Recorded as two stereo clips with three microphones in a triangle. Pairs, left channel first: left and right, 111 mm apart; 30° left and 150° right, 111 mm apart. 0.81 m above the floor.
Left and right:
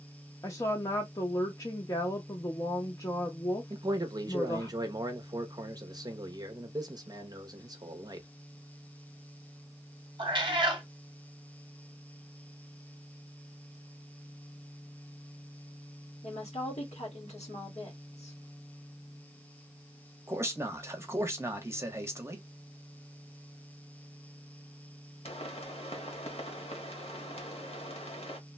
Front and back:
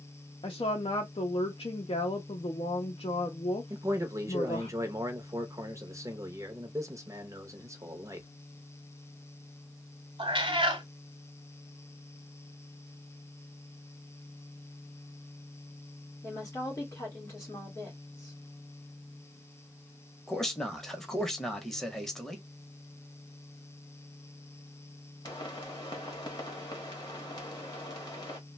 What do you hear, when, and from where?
0.4 s a woman speaking: 45° left, 0.6 m
3.7 s a man speaking: 110° right, 0.7 m
10.2 s a cat meowing: 125° right, 1.0 m
16.2 s a woman speaking: 85° left, 1.9 m
20.3 s a man speaking: 55° right, 0.9 m
25.2 s a pop: 80° left, 1.3 m